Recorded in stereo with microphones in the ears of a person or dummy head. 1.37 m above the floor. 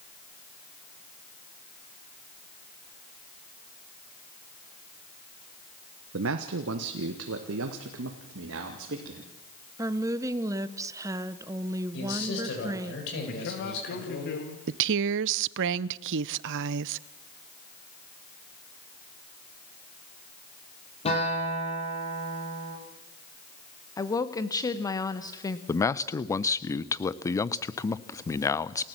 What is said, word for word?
The master wants you to let the youngster come up with me now and speak to him. Her moving lips had only he one refrain. On the tears sprang to Keith's eyes. I woke and chid my honest finger. The master wants you to let the youngster come up with me now and speak.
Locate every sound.
6.1 s a man speaking: 65° right (ahead or behind), 1.2 m
9.8 s a woman speaking: 15° right (ahead or behind), 1.1 m
11.9 s a man speaking: 70° left (ahead or behind), 7 m
13.3 s a man speaking: 60° left (ahead or behind), 1.9 m
14.7 s a woman speaking: 65° right (ahead or behind), 0.6 m
21.1 s a guitar: 30° left (ahead or behind), 6 m
24.0 s a woman speaking: 20° left (ahead or behind), 1.1 m
25.7 s a man speaking: 15° left (ahead or behind), 0.5 m